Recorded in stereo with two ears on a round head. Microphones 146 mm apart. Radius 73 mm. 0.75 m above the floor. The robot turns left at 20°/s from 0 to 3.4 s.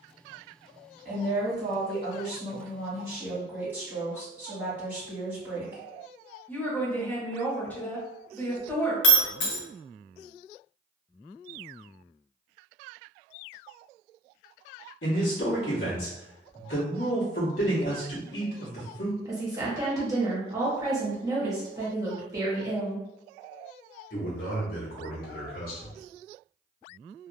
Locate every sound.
1.1 s a woman speaking: 115° right, 1.8 m; by 5.8 s 160° right, 1.8 m
6.5 s a woman speaking: 10° left (ahead or behind), 1.2 m
9.0 s breaking glass: 75° left (ahead or behind), 0.7 m
15.0 s a man speaking: 65° left (ahead or behind), 1.1 m
19.2 s a woman speaking: 20° right (ahead or behind), 1.0 m
24.1 s a man speaking: 60° left (ahead or behind), 1.4 m